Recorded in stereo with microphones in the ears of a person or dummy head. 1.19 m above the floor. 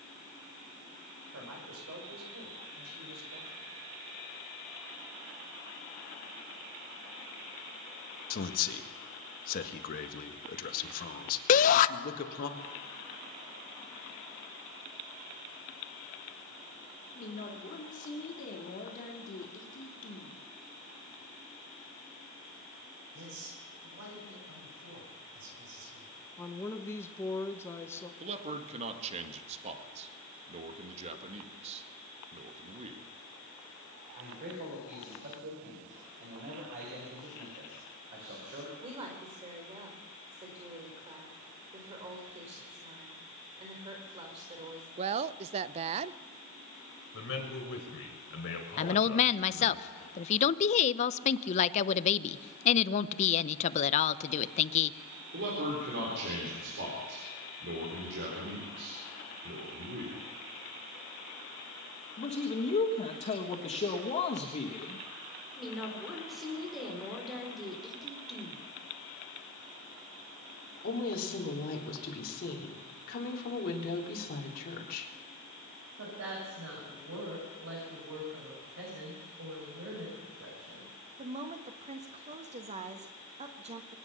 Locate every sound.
1.3 s a man speaking: 80° right, 6 m
8.3 s a man speaking: 50° left (ahead or behind), 1.5 m
11.5 s a shout: 45° left (ahead or behind), 0.9 m
17.1 s a woman speaking: 45° left (ahead or behind), 2.5 m
23.1 s a man speaking: 70° right (ahead or behind), 8.5 m
26.4 s a woman speaking: 10° left (ahead or behind), 1.2 m
28.2 s a man speaking: 40° right (ahead or behind), 1.8 m
34.2 s a man speaking: 50° right (ahead or behind), 4 m
38.8 s a woman speaking: 30° right (ahead or behind), 4.5 m
45.0 s a woman speaking: 40° right (ahead or behind), 0.5 m
47.1 s a man speaking: 70° left (ahead or behind), 6 m
48.8 s a woman speaking: 35° left (ahead or behind), 0.7 m
55.3 s a man speaking: 65° right (ahead or behind), 4 m
62.2 s a man speaking: 35° left (ahead or behind), 1.6 m
65.6 s a woman speaking: centre (ahead or behind), 4 m
70.8 s a woman speaking: 50° left (ahead or behind), 3.5 m
76.0 s a woman speaking: 70° right (ahead or behind), 6 m
81.2 s a woman speaking: 35° right (ahead or behind), 1.5 m